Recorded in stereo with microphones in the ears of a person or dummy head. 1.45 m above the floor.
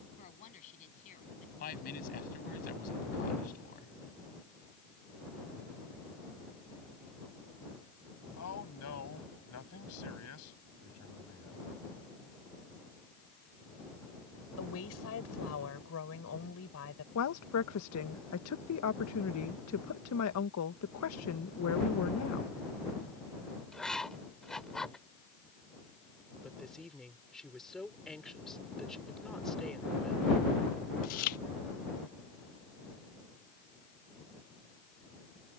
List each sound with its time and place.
0.2 s a woman speaking: 40° left (ahead or behind)
1.6 s a man speaking: 50° left (ahead or behind)
8.3 s a man speaking: 85° left
14.6 s a woman speaking: 75° left (ahead or behind)
17.1 s a woman speaking: 80° left
23.7 s writing: 5° left (ahead or behind)
26.4 s a woman speaking: 5° left (ahead or behind)
31.0 s chewing: 50° left (ahead or behind)